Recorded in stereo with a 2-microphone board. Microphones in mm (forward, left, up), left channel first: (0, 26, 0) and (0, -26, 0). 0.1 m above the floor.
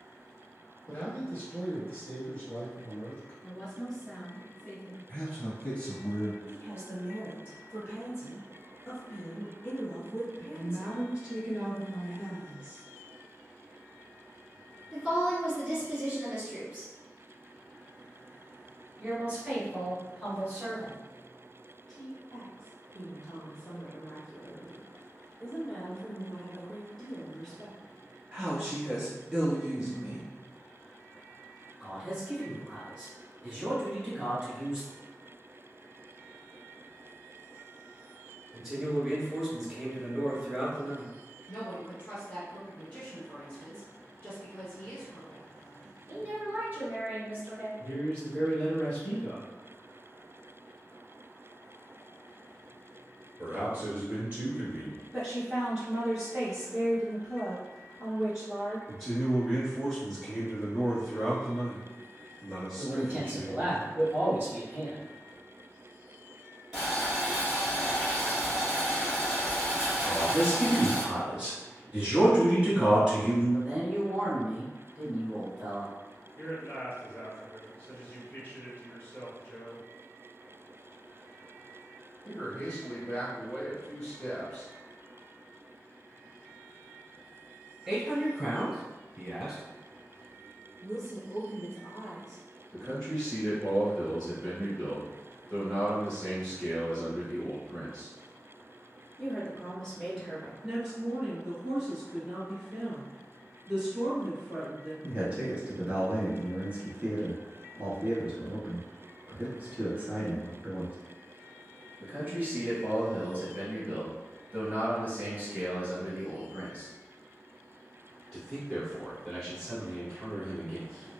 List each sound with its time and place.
0.9 s a man speaking: 30° left (ahead or behind), 1.4 m
3.4 s a woman speaking: 5° left (ahead or behind), 1.7 m
5.1 s a man speaking: 20° left (ahead or behind), 1.3 m
6.5 s a woman speaking: 40° left (ahead or behind), 1.8 m
10.4 s a woman speaking: 15° right (ahead or behind), 1.2 m
14.9 s a woman speaking: 15° right (ahead or behind), 1.6 m
19.0 s a woman speaking: 25° right (ahead or behind), 1.8 m
21.9 s a woman speaking: 5° left (ahead or behind), 1.1 m
28.3 s a woman speaking: 10° right (ahead or behind), 1.4 m
31.8 s a man speaking: 10° right (ahead or behind), 1.8 m
38.5 s a man speaking: 5° right (ahead or behind), 1.2 m
41.5 s a woman speaking: 20° left (ahead or behind), 1.3 m
46.1 s a woman speaking: 30° right (ahead or behind), 1.8 m
47.8 s a man speaking: 20° left (ahead or behind), 1.5 m
53.4 s a man speaking: 25° right (ahead or behind), 1.4 m
55.1 s a woman speaking: 10° right (ahead or behind), 1.1 m
58.9 s a man speaking: 5° left (ahead or behind), 1.2 m
62.8 s a man speaking: 25° right (ahead or behind), 1.9 m
66.7 s boiling: 5° right (ahead or behind), 1.5 m
70.0 s a man speaking: 15° right (ahead or behind), 1.7 m
73.5 s a man speaking: 15° right (ahead or behind), 1.1 m
76.4 s a man speaking: 30° left (ahead or behind), 1.7 m
82.2 s a man speaking: 15° left (ahead or behind), 1.9 m
87.9 s a man speaking: 5° right (ahead or behind), 1.5 m
90.8 s a woman speaking: centre (ahead or behind), 1.7 m
92.7 s a man speaking: 10° left (ahead or behind), 1.7 m
99.2 s a woman speaking: centre (ahead or behind), 1.7 m
100.6 s a woman speaking: 10° right (ahead or behind), 1.7 m
105.0 s a man speaking: 25° right (ahead or behind), 1.2 m
112.0 s a man speaking: 30° right (ahead or behind), 1.2 m
118.3 s a man speaking: 5° right (ahead or behind), 1.5 m